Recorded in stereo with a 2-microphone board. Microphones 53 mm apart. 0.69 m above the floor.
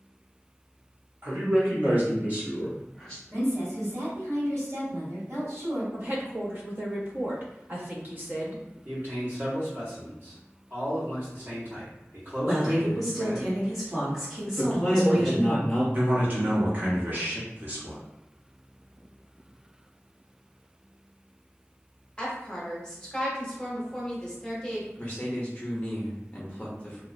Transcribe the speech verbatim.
Have you recognized him, monsieur? Princess, who sat behind her stepmother, felt sure of headquarters with a report, I think you said. He obtained several specimens, all of much the same type. A close While David was still tending his flocks, King Saul was waiting. Not know. They wanted to know what kind of a ship this was. F. Carter, subscribe and sworn before me this third day. Mercedes drew near and plucked the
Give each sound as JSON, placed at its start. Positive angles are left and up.
{"t": 1.2, "sound": "a man speaking", "side_deg": -45, "distance_m": 1.6}
{"t": 3.3, "sound": "a woman speaking", "side_deg": -55, "distance_m": 1.5}
{"t": 5.9, "sound": "a woman speaking", "side_deg": -35, "distance_m": 0.6}
{"t": 8.8, "sound": "a man speaking", "side_deg": -40, "distance_m": 1.2}
{"t": 12.4, "sound": "a woman speaking", "side_deg": 0, "distance_m": 1.2}
{"t": 14.6, "sound": "a man speaking", "side_deg": 10, "distance_m": 1.4}
{"t": 15.9, "sound": "a man speaking", "side_deg": -35, "distance_m": 0.8}
{"t": 22.2, "sound": "a woman speaking", "side_deg": 20, "distance_m": 0.9}
{"t": 25.0, "sound": "a man speaking", "side_deg": 25, "distance_m": 0.7}